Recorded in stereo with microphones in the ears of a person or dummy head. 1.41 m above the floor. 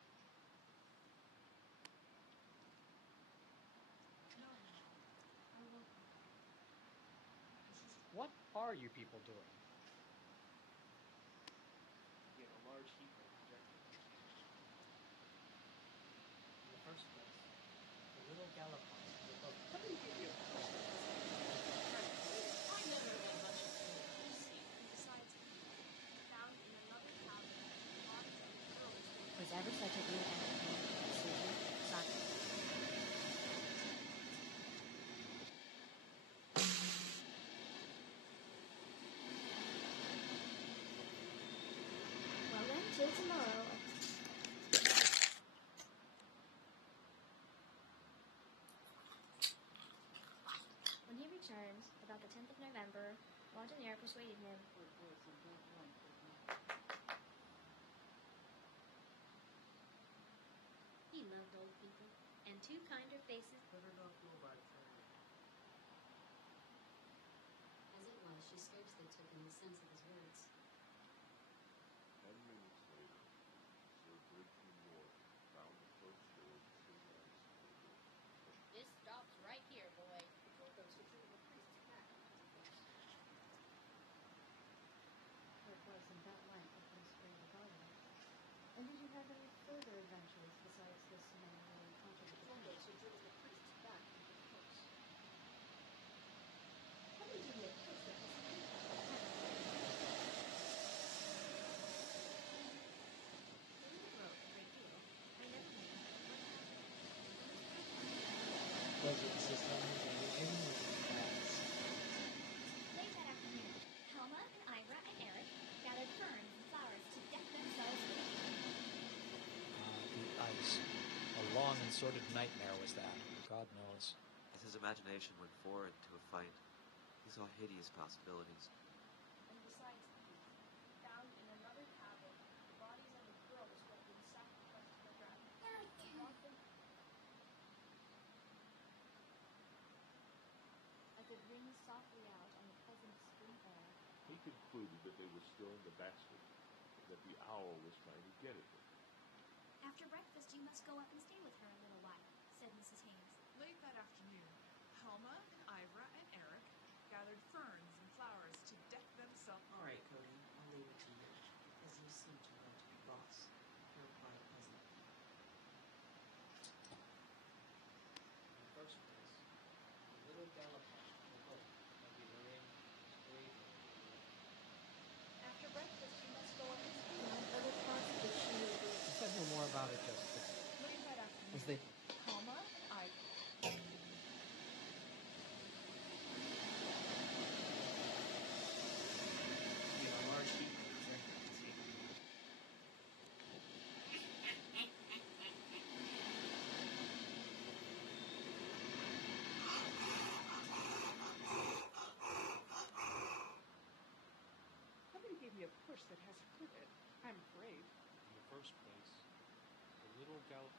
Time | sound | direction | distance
4.3 | a woman speaking | 65° right (ahead or behind) | 3.5 m
8.1 | a man speaking | 10° left (ahead or behind) | 0.7 m
12.4 | a man speaking | 5° right (ahead or behind) | 1.8 m
16.6 | a man speaking | 10° right (ahead or behind) | 1.3 m
19.7 | a woman speaking | centre (ahead or behind) | 4 m
22.7 | a woman speaking | 80° left | 3.5 m
24.8 | a woman speaking | 70° right (ahead or behind) | 1.0 m
29.4 | a woman speaking | centre (ahead or behind) | 0.8 m
36.6 | a snare drum | 80° right | 0.6 m
42.5 | a woman speaking | 35° left (ahead or behind) | 1.5 m
44.0 | a pop | 65° left (ahead or behind) | 0.5 m
45.8 | tapping | 25° right (ahead or behind) | 3 m
48.7 | chewing | 20° right (ahead or behind) | 0.9 m
51.1 | a woman speaking | 10° right (ahead or behind) | 1.5 m
54.7 | a woman speaking | 15° left (ahead or behind) | 3 m
56.5 | a clap | 5° right (ahead or behind) | 1.2 m
61.1 | a woman speaking | 55° right (ahead or behind) | 1.4 m
63.7 | a man speaking | 65° left (ahead or behind) | 1.5 m
67.9 | a woman speaking | 70° left (ahead or behind) | 3.5 m
72.2 | a man speaking | 20° left (ahead or behind) | 1.1 m
78.7 | a woman speaking | 5° left (ahead or behind) | 1.8 m
80.5 | a woman speaking | 5° right (ahead or behind) | 4.5 m
85.7 | a woman speaking | 20° left (ahead or behind) | 1.5 m
92.3 | a woman speaking | 20° left (ahead or behind) | 4 m
97.2 | a woman speaking | 5° right (ahead or behind) | 1.7 m
103.8 | a woman speaking | 40° right (ahead or behind) | 1.0 m
109.0 | a woman speaking | 40° left (ahead or behind) | 1.5 m
112.9 | a woman speaking | 40° right (ahead or behind) | 1.6 m
119.7 | a man speaking | 50° left (ahead or behind) | 0.6 m
124.5 | a man speaking | 75° left (ahead or behind) | 0.6 m
129.5 | a woman speaking | 15° left (ahead or behind) | 3 m
135.6 | a child speaking | 70° right (ahead or behind) | 1.7 m
141.2 | a woman speaking | 20° left (ahead or behind) | 1.0 m
144.3 | a man speaking | 20° left (ahead or behind) | 0.6 m
149.8 | a woman speaking | 80° left | 1.2 m
153.6 | a woman speaking | 80° left | 1.2 m
159.7 | a woman speaking | 70° right (ahead or behind) | 3 m
166.6 | a gunshot | 30° left (ahead or behind) | 0.6 m
168.5 | a man speaking | 25° right (ahead or behind) | 3.5 m
175.4 | a woman speaking | 5° right (ahead or behind) | 4.5 m
177.2 | a woman speaking | 40° right (ahead or behind) | 3 m
179.1 | a man speaking | 5° right (ahead or behind) | 0.8 m
180.8 | a woman speaking | 20° left (ahead or behind) | 1.6 m
182.1 | a dropped coin | 25° left (ahead or behind) | 1.0 m
183.6 | a clunk | 40° right (ahead or behind) | 2.0 m
190.0 | a man speaking | 85° left | 2.5 m
193.9 | laughter | 70° right (ahead or behind) | 4 m
199.6 | breathing | 75° right (ahead or behind) | 4 m
205.1 | a woman speaking | 5° left (ahead or behind) | 0.7 m
208.2 | a man speaking | 5° right (ahead or behind) | 0.6 m